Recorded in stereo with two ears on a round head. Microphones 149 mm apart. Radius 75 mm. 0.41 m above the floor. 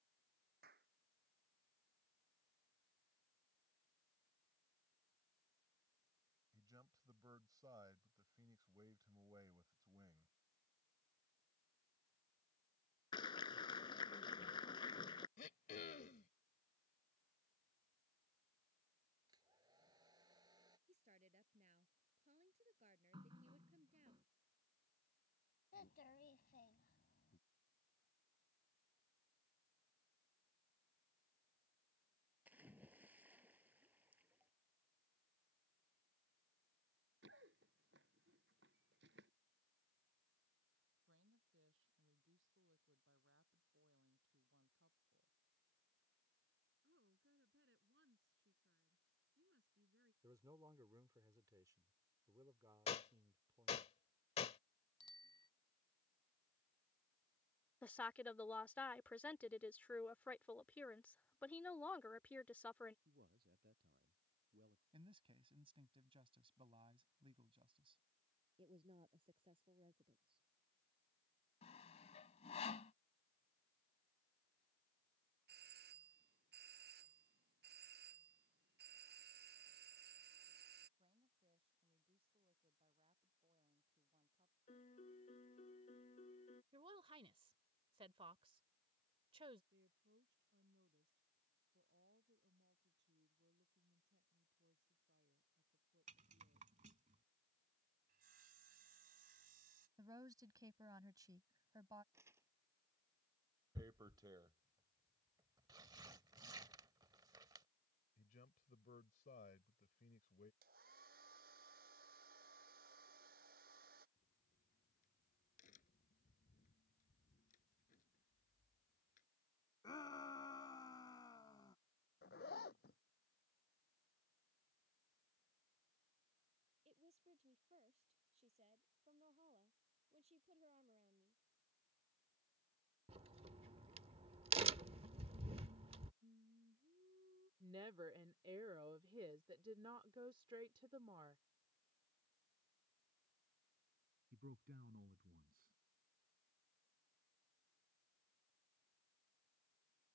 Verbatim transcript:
He jumped to the bird's side, but the phoenix waved him away with its wing. He started up now, calling to the gardener that he would come down. The dirty thing. Drain the fish and reduce the liquid by rapid boiling to one cupful. Oh, go to bed at once, she cried. You must be very... There was no longer room for hesitation. The will of God seemed plain. The socket of the lost eye presented, it is true, a frightful appearance, but he no longer appeared to suffer an... He was, at that time, well... In this case, instinctive justice belies legal justice. It was not a successful residence. Drain the fish and reduce the liquid by rapid boiling to one cupful. Your Royal Highness, said Fawkes, chose... They approached unnoticed, for all the multitude were looking intently towards the fire at the foot of the oak. The rose did caper on her cheek, her body... Paper tear. He jumped to the bird's side, but the phoenix waved... It whispered to me first, she said, from Norhala, when she put her arm around me. Never an arrow of his that did not go straight to the mark. He broke down all at once.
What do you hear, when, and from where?
0.6 s a clap: 60° right (ahead or behind)
6.5 s a man speaking: 25° right (ahead or behind)
13.1 s a clap: 30° left (ahead or behind)
15.4 s throat clearing: 50° left (ahead or behind)
19.3 s a hair dryer: 25° right (ahead or behind)
20.9 s a woman speaking: 45° right (ahead or behind)
23.1 s a running tap: 30° right (ahead or behind)
25.7 s a child speaking: 60° left (ahead or behind)
32.5 s a splash: 10° right (ahead or behind)
37.2 s running footsteps: 75° right (ahead or behind); by 39.3 s 70° right (ahead or behind)
41.1 s a woman speaking: 85° right
46.8 s a woman speaking: 75° right (ahead or behind)
50.2 s a man speaking: 20° right (ahead or behind)
52.9 s a gunshot: 35° left (ahead or behind)
55.0 s a bicycle bell: 30° left (ahead or behind)
57.8 s a woman speaking: 10° left (ahead or behind)
63.0 s a man speaking: 60° right (ahead or behind)
64.9 s a man speaking: 30° right (ahead or behind)
68.6 s a woman speaking: 35° right (ahead or behind)
71.6 s sawing: 40° left (ahead or behind)
75.5 s a doorbell: 70° right (ahead or behind)
81.0 s a woman speaking: 35° right (ahead or behind)
84.7 s a piano: 40° left (ahead or behind)
86.7 s a woman speaking: 30° right (ahead or behind)
89.7 s a woman speaking: 70° right (ahead or behind)
96.1 s a rattle: 45° right (ahead or behind)
98.1 s sawing: 60° right (ahead or behind)
100.0 s a woman speaking: 25° right (ahead or behind)
102.1 s crumpling: 15° right (ahead or behind)
103.8 s tearing paper: 25° right (ahead or behind)
108.2 s a man speaking: 55° left (ahead or behind)
110.6 s a hair dryer: 60° right (ahead or behind)
114.2 s a crack: 50° left (ahead or behind)
119.8 s a shout: 25° left (ahead or behind)
122.2 s a zipper: 65° left (ahead or behind)
126.8 s a woman speaking: 40° right (ahead or behind)
133.1 s a crack: 35° right (ahead or behind)
136.2 s singing: 60° right (ahead or behind)
137.6 s a woman speaking: 30° right (ahead or behind)
144.3 s a man speaking: 60° right (ahead or behind)